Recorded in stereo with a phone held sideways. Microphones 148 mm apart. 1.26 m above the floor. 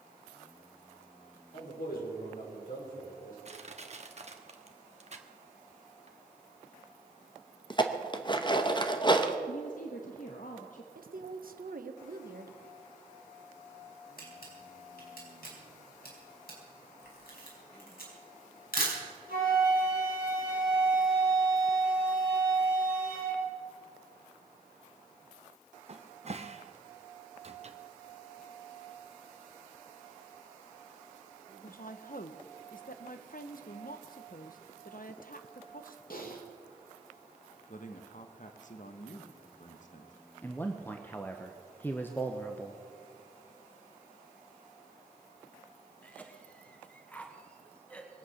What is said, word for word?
All the boys will run out of the done for it. He was eager to hear all. It's the old story of Bluebeard. What I hope is that my friends will not suppose that I attack the prospect. Letting the top hat sit on you, for instance. In one point, however, he was vulnerable.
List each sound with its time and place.
1.5 s a man speaking: 85° left, 4.5 m; by 3.4 s 65° left (ahead or behind), 6.5 m
3.5 s crushing: 50° right (ahead or behind), 1.1 m
7.7 s dishes clattering: 30° left (ahead or behind), 1.0 m
9.5 s a woman speaking: 60° left (ahead or behind), 1.1 m
10.9 s a woman speaking: 75° right (ahead or behind), 1.3 m
14.2 s a camera shutter: 80° left, 5 m
19.3 s a flute: 75° left (ahead or behind), 6 m
25.9 s a cupboard door: 45° right (ahead or behind), 0.9 m
31.6 s a woman speaking: 70° left (ahead or behind), 1.0 m
36.1 s typing on a keyboard: 75° left (ahead or behind), 1.9 m
37.7 s a man speaking: 60° left (ahead or behind), 1.2 m
40.4 s a man speaking: 15° left (ahead or behind), 0.9 m
46.0 s a cough: 10° left (ahead or behind), 1.4 m